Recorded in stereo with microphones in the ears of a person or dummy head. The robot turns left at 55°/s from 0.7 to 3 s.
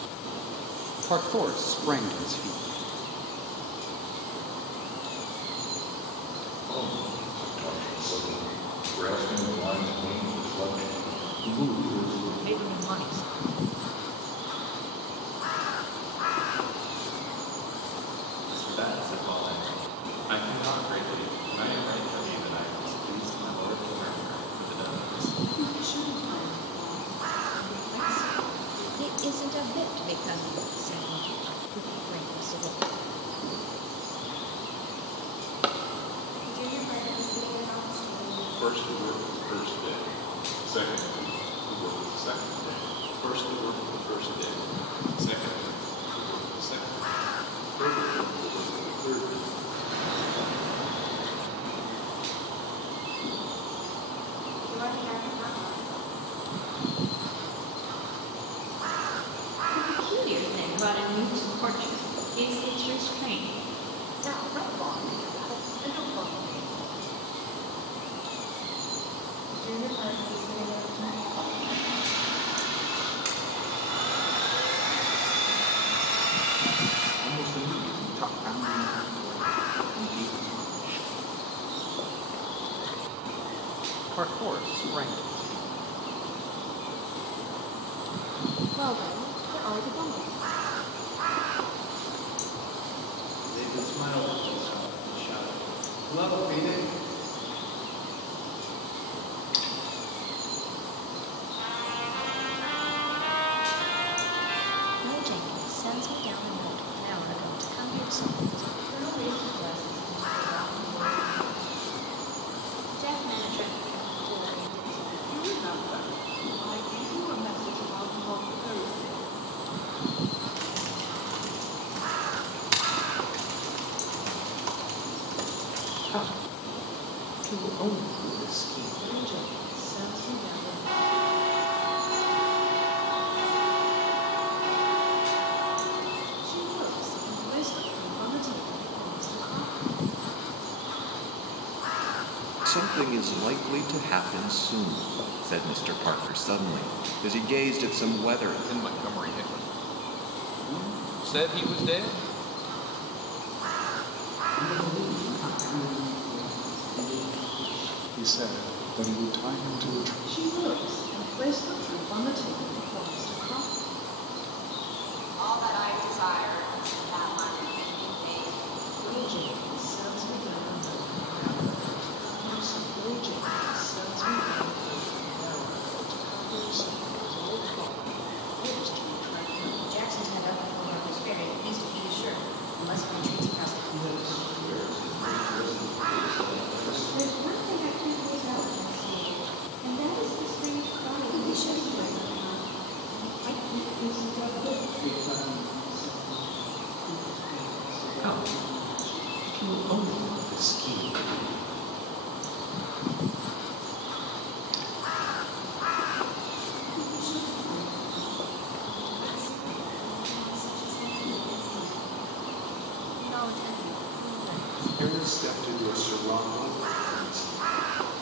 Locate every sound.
1.0 s a man speaking: 25° right (ahead or behind), 0.5 m; by 2.6 s 10° left (ahead or behind), 0.5 m
6.7 s a man speaking: 5° left (ahead or behind), 2.5 m
12.2 s a man speaking: 85° right, 1.0 m
18.5 s a man speaking: 75° right (ahead or behind), 2 m
25.5 s a woman speaking: 65° left (ahead or behind), 1.3 m
29.0 s a woman speaking: 40° right (ahead or behind), 1.0 m
32.8 s chopping: 5° right (ahead or behind), 0.9 m
36.5 s a woman speaking: 80° left, 4 m
38.6 s a man speaking: 70° left (ahead or behind), 1.8 m
43.2 s a man speaking: 55° left (ahead or behind), 2.5 m
49.7 s an explosion: 80° right, 5 m
54.6 s a woman speaking: 10° right (ahead or behind), 4 m
59.8 s a woman speaking: 55° right (ahead or behind), 1.0 m
64.2 s a man speaking: 10° right (ahead or behind), 2.5 m
69.5 s a woman speaking: 20° left (ahead or behind), 5 m
71.0 s a toilet flushing: 25° right (ahead or behind), 2 m
73.2 s a blender: 60° right (ahead or behind), 3.5 m
77.2 s a man speaking: 10° right (ahead or behind), 1.3 m
84.1 s a man speaking: 5° right (ahead or behind), 0.5 m
88.8 s a woman speaking: 10° right (ahead or behind), 0.6 m
93.5 s a man speaking: 75° left (ahead or behind), 3 m
99.5 s a splash: 60° left (ahead or behind), 2.5 m
101.6 s a trumpet: 35° right (ahead or behind), 4 m
105.0 s a woman speaking: 70° right (ahead or behind), 0.9 m
108.8 s a woman speaking: 15° right (ahead or behind), 4.5 m
112.9 s a woman speaking: 70° right (ahead or behind), 1.3 m
115.3 s a woman speaking: 20° left (ahead or behind), 2.5 m
120.6 s typing on a keyboard: 60° right (ahead or behind), 1.3 m
126.1 s a man speaking: 15° left (ahead or behind), 1.0 m
129.0 s a woman speaking: 35° right (ahead or behind), 3.5 m
130.8 s a buzzer: 50° right (ahead or behind), 4.5 m
136.4 s a woman speaking: 75° right (ahead or behind), 1.8 m
142.7 s a man speaking: 40° right (ahead or behind), 0.5 m
148.7 s a man speaking: 5° left (ahead or behind), 0.8 m
154.6 s a man speaking: 5° right (ahead or behind), 3.5 m
158.2 s a man speaking: 20° right (ahead or behind), 1.1 m
160.3 s a woman speaking: 5° left (ahead or behind), 1.6 m
165.4 s a woman speaking: 80° right, 1.7 m
169.0 s a woman speaking: 50° left (ahead or behind), 3 m
173.0 s a woman speaking: 30° left (ahead or behind), 1.6 m
179.8 s a woman speaking: 80° left, 3.5 m
183.9 s a man speaking: 30° right (ahead or behind), 4.5 m
187.1 s a woman speaking: 60° right (ahead or behind), 1.9 m
191.2 s a woman speaking: 65° left (ahead or behind), 2.5 m
193.7 s a woman speaking: 35° left (ahead or behind), 1.9 m
198.2 s a man speaking: 85° right, 1.6 m
201.1 s a thud: 75° right (ahead or behind), 2.5 m
204.7 s a splash: 50° right (ahead or behind), 1.6 m
206.8 s a woman speaking: 80° left, 2.5 m
213.2 s a woman speaking: 75° right (ahead or behind), 0.7 m
215.0 s a man speaking: 40° right (ahead or behind), 1.6 m